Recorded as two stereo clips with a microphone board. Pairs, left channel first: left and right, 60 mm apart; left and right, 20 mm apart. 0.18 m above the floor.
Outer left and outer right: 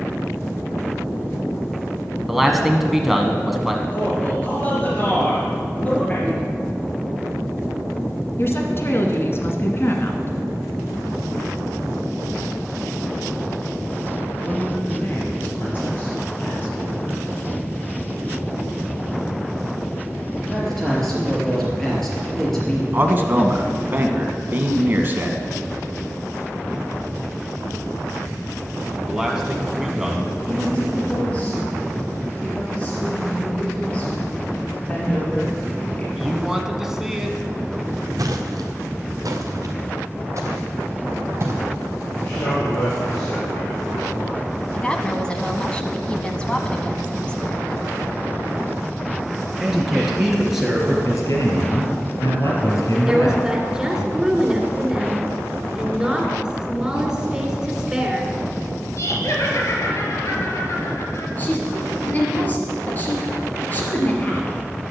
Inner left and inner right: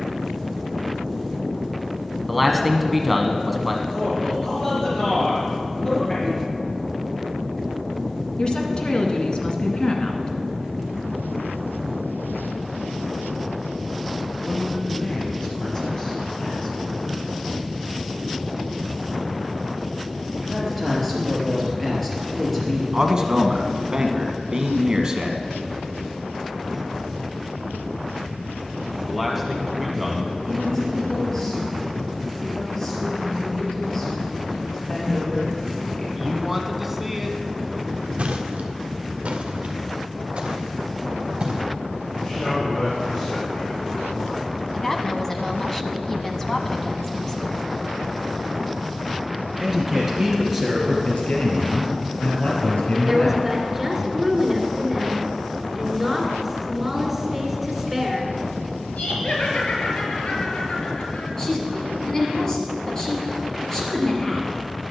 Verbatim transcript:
The last thing to be done was plant. Corporal, call out the guard. Hooray! Your secretarial duties must be paramount. What are your names, Princess? At the time superheroes were asked, they to be August Velma, banker, Bean Mearset. The last thing to be done. It is a difficult suit. You want to split into a little suit and over. You wanted to see it. Michelle left the secretary for a while. If Abner was at home, why shouldn't we keep Ben swapping again this next week? And you can't eat with Sarah Brooklyn's game, huh? And that one's getting There was but just room enough for them, and not the smallest space to spare. She's an impulsive, but she, she couldn't act.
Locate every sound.
2.3 s a man speaking: centre (ahead or behind), 1.2 m
3.9 s a man speaking: 25° left (ahead or behind), 3.5 m
8.4 s a woman speaking: 45° left (ahead or behind), 1.7 m
14.4 s a woman speaking: 35° left (ahead or behind), 3.5 m
20.4 s a man speaking: 5° left (ahead or behind), 4.5 m
22.9 s a man speaking: 35° right (ahead or behind), 1.2 m
29.1 s a man speaking: 10° right (ahead or behind), 1.5 m
30.5 s a woman speaking: 20° left (ahead or behind), 4 m
36.2 s a man speaking: 10° right (ahead or behind), 1.3 m
38.2 s footsteps: 80° right, 1.4 m; by 41.6 s 40° right (ahead or behind), 3.5 m
42.2 s a man speaking: 40° left (ahead or behind), 3.5 m
44.7 s a woman speaking: 20° left (ahead or behind), 1.0 m
49.6 s a man speaking: 10° right (ahead or behind), 3 m
51.0 s a man speaking: 65° left (ahead or behind), 3 m
53.1 s a woman speaking: 10° right (ahead or behind), 2.5 m
59.0 s laughter: 55° left (ahead or behind), 3 m
61.4 s a woman speaking: 30° left (ahead or behind), 3.5 m